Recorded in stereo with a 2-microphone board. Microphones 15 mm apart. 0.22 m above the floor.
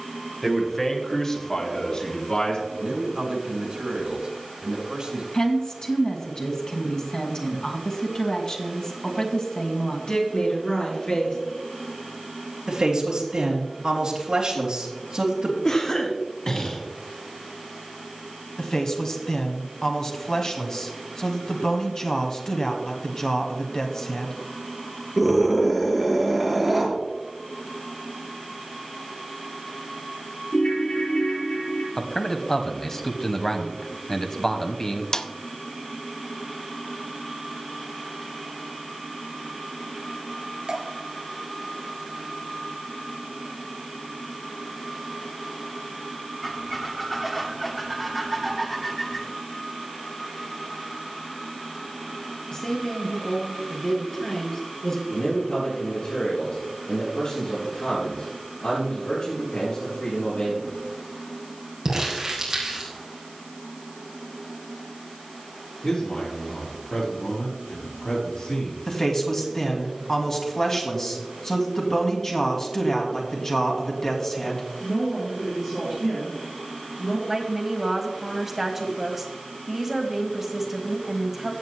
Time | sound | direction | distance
0.4 | a man speaking | centre (ahead or behind) | 1.7 m
2.8 | a man speaking | 60° right (ahead or behind) | 3 m
5.3 | a woman speaking | 45° left (ahead or behind) | 2 m
10.1 | a woman speaking | 60° left (ahead or behind) | 4 m
12.7 | a man speaking | 60° right (ahead or behind) | 3.5 m
15.6 | a cough | 30° left (ahead or behind) | 1.4 m
18.6 | a man speaking | 30° left (ahead or behind) | 1.5 m
25.2 | a scream | 5° right (ahead or behind) | 3.5 m
30.5 | a ringtone | 65° left (ahead or behind) | 2 m
32.0 | a man speaking | 25° left (ahead or behind) | 1.0 m
35.1 | a snare drum | 40° left (ahead or behind) | 0.5 m
40.7 | dripping | 60° right (ahead or behind) | 1.7 m
46.4 | a squeak | 5° left (ahead or behind) | 1.2 m
52.5 | a man speaking | 35° left (ahead or behind) | 3.5 m
55.1 | a man speaking | 60° left (ahead or behind) | 4.5 m
61.9 | crumpling | 40° right (ahead or behind) | 4 m
65.8 | a man speaking | 50° left (ahead or behind) | 4.5 m
68.9 | a man speaking | 20° left (ahead or behind) | 2.5 m
74.8 | a woman speaking | centre (ahead or behind) | 4 m
77.3 | a woman speaking | 20° right (ahead or behind) | 1.5 m